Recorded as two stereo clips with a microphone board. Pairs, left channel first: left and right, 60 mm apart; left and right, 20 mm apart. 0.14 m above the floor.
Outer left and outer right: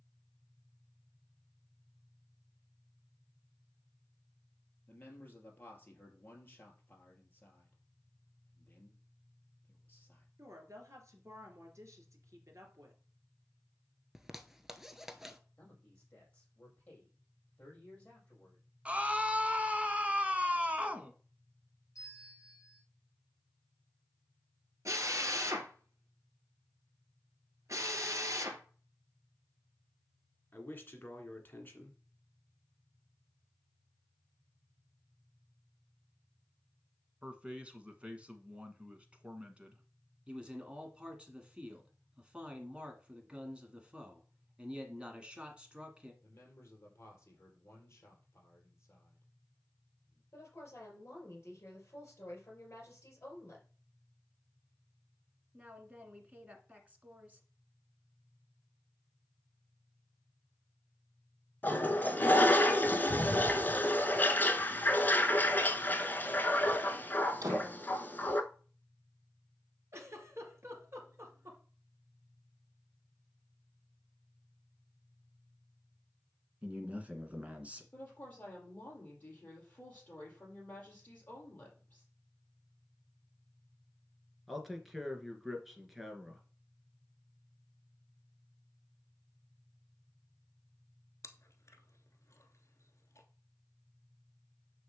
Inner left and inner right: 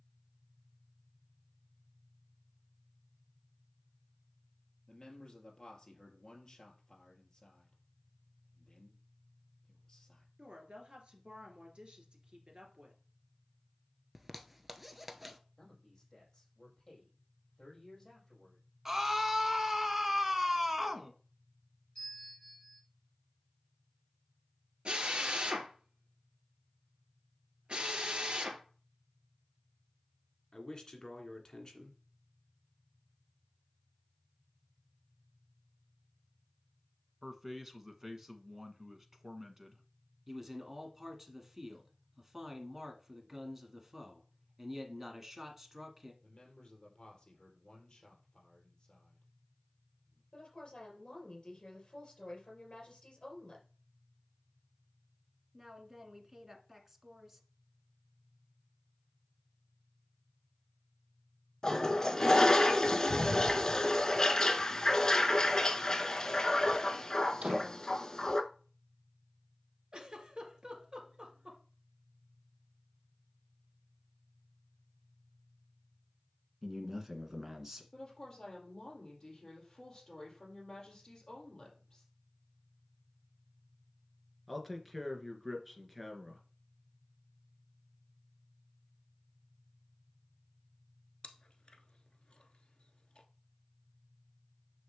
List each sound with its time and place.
4.9 s a man speaking: 30° left (ahead or behind), 2.5 m
10.4 s a woman speaking: 55° right (ahead or behind), 2.5 m
14.2 s a zipper: 5° right (ahead or behind), 0.9 m
15.6 s a man speaking: 25° left (ahead or behind), 4.5 m
18.9 s a scream: 20° right (ahead or behind), 1.1 m
21.9 s a bell: 55° left (ahead or behind), 4.5 m
24.9 s a drill: 60° right (ahead or behind), 2.5 m
30.5 s a man speaking: 35° left (ahead or behind), 1.8 m
37.2 s a man speaking: 20° right (ahead or behind), 1.2 m
40.3 s a man speaking: 20° right (ahead or behind), 1.7 m
46.2 s a man speaking: 45° left (ahead or behind), 3.5 m
50.3 s a woman speaking: 45° left (ahead or behind), 4 m
55.5 s a woman speaking: 25° right (ahead or behind), 1.6 m
61.6 s a toilet flushing: 30° left (ahead or behind), 0.8 m
67.4 s a door slam: 75° right (ahead or behind), 2.5 m
69.9 s a giggle: 50° right (ahead or behind), 2.5 m
76.6 s a man speaking: 20° right (ahead or behind), 1.9 m
77.9 s a woman speaking: 30° left (ahead or behind), 4 m
84.5 s a man speaking: centre (ahead or behind), 1.8 m
91.2 s chewing: 55° left (ahead or behind), 1.0 m